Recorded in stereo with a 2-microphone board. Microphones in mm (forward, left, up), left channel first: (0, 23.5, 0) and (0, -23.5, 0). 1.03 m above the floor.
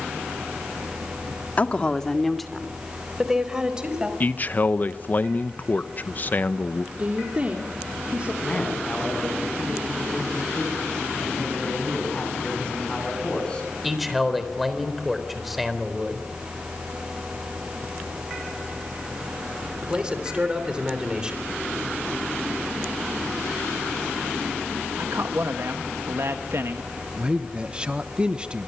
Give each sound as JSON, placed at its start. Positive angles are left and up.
{"t": 1.6, "sound": "a woman speaking", "side_deg": 30, "distance_m": 1.6}
{"t": 4.2, "sound": "a man speaking", "side_deg": 40, "distance_m": 0.9}
{"t": 7.0, "sound": "a woman speaking", "side_deg": -30, "distance_m": 3.0}
{"t": 8.4, "sound": "a man speaking", "side_deg": 20, "distance_m": 9.0}
{"t": 13.8, "sound": "a man speaking", "side_deg": -5, "distance_m": 4.0}
{"t": 19.8, "sound": "a man speaking", "side_deg": -20, "distance_m": 3.5}
{"t": 25.0, "sound": "a man speaking", "side_deg": -60, "distance_m": 1.6}
{"t": 27.2, "sound": "a man speaking", "side_deg": -20, "distance_m": 1.0}